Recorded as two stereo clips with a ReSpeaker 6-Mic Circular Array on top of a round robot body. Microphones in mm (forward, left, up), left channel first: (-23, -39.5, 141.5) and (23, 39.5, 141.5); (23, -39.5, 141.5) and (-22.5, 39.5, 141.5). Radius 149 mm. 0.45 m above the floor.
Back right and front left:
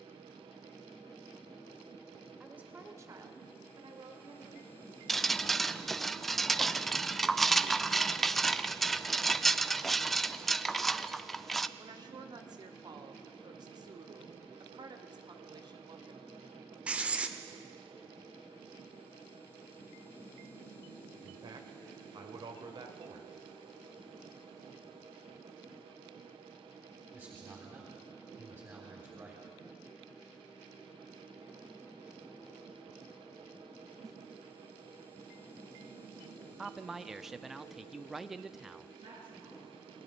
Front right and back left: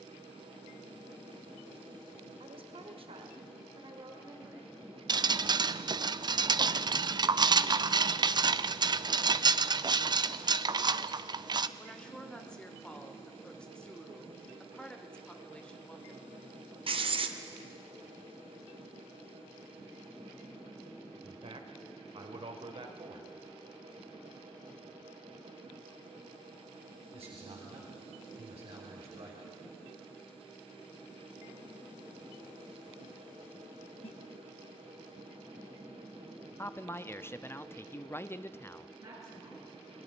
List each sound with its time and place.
2.4 s a woman speaking: 140° left, 2.5 m; by 4.7 s 70° left, 3 m
5.1 s dripping: 150° left, 0.6 m
11.8 s a woman speaking: 20° left, 1.8 m
16.9 s writing: 135° left, 1.2 m
21.2 s a man speaking: 100° left, 2 m
27.1 s a man speaking: 120° left, 3.5 m
34.0 s a snare drum: 35° right, 1.1 m
36.6 s a man speaking: 25° right, 0.8 m
39.0 s a woman speaking: 65° left, 9.5 m